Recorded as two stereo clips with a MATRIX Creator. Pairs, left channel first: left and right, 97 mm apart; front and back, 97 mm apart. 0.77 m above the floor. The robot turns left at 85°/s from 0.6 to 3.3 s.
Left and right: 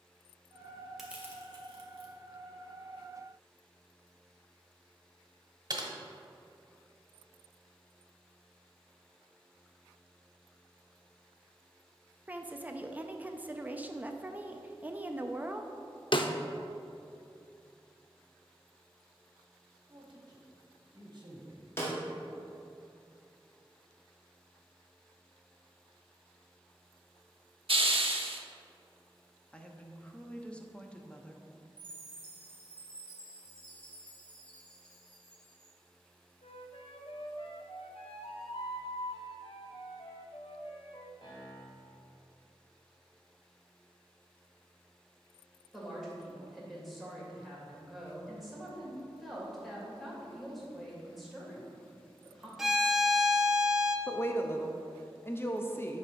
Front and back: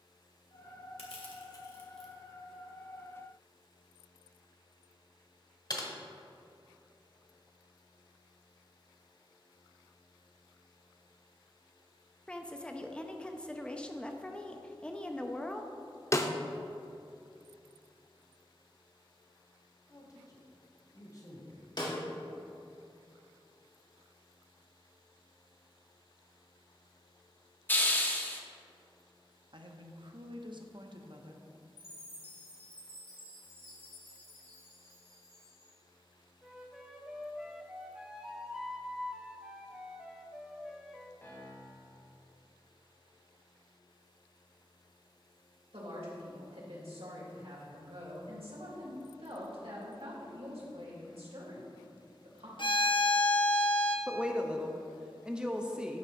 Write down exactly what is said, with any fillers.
Francis, have you any consideration left for me? Any in the world? I have been cruelly disappointed, Mother. The larger people had been sorry to have them go, and some of them felt that without Peel's way of stirring the pump. But wait a little, and you'll see.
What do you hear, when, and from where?
1.0 s crushing: straight ahead, 1.7 m; by 2.1 s 100° right, 1.7 m
5.7 s typing on a keyboard: 40° right, 1.5 m
12.3 s a woman speaking: 55° right, 0.5 m
16.1 s a snare drum: 60° left, 0.6 m
19.9 s a man speaking: 40° right, 1.6 m
21.8 s a snare drum: 30° left, 1.8 m
27.7 s a hiss: 70° right, 0.9 m
29.5 s a woman speaking: 165° left, 0.9 m
31.8 s a chime: 15° left, 2.5 m
36.4 s a flute: 95° left, 0.9 m
41.2 s a piano: 65° left, 2.5 m
45.7 s a woman speaking: straight behind, 2.5 m
52.6 s a violin: straight ahead, 0.8 m
54.1 s a woman speaking: 110° left, 0.8 m